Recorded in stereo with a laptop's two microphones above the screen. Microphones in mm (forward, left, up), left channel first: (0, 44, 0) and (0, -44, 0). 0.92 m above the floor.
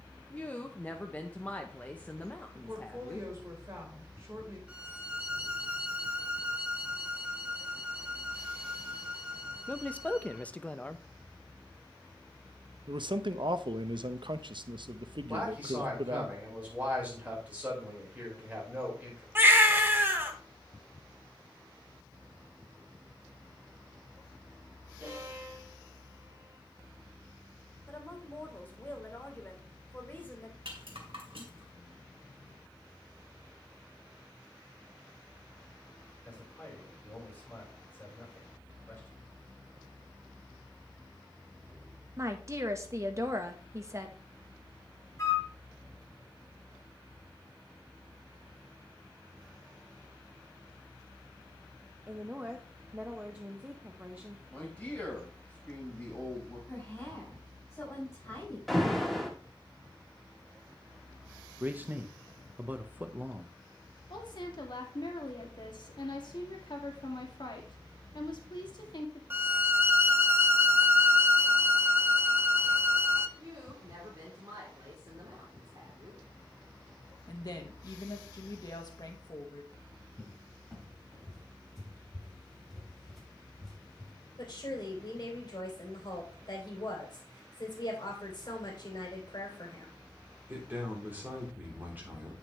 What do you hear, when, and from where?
0.3 s a woman speaking: 20° left (ahead or behind), 0.6 m
2.5 s a woman speaking: 35° right (ahead or behind), 4.5 m
4.7 s a violin: 10° right (ahead or behind), 0.9 m
9.7 s a man speaking: 15° left (ahead or behind), 0.6 m
12.9 s a man speaking: 60° right (ahead or behind), 0.5 m
15.3 s a man speaking: 20° right (ahead or behind), 4.5 m
19.4 s a baby crying: 25° right (ahead or behind), 0.9 m
25.0 s a violin: 25° right (ahead or behind), 5.5 m
27.9 s a woman speaking: 20° left (ahead or behind), 2.5 m
30.6 s a rattle: 75° right (ahead or behind), 2 m
36.2 s a man speaking: 15° left (ahead or behind), 5.5 m
42.2 s a woman speaking: 35° right (ahead or behind), 1.2 m
45.2 s a flute: 40° left (ahead or behind), 1.9 m
52.1 s a woman speaking: 15° right (ahead or behind), 0.5 m
54.5 s a man speaking: 15° left (ahead or behind), 4.5 m
56.7 s a woman speaking: 25° left (ahead or behind), 5 m
58.7 s an alarm: centre (ahead or behind), 1.1 m
61.6 s a man speaking: 20° right (ahead or behind), 0.6 m
64.1 s a woman speaking: 55° left (ahead or behind), 2 m
69.3 s a violin: 25° right (ahead or behind), 0.5 m
73.4 s a woman speaking: 45° right (ahead or behind), 3 m
77.3 s a woman speaking: 50° left (ahead or behind), 1.2 m
80.2 s a cupboard door: centre (ahead or behind), 3 m
84.4 s a woman speaking: 55° left (ahead or behind), 3 m
90.5 s a man speaking: 20° right (ahead or behind), 3.5 m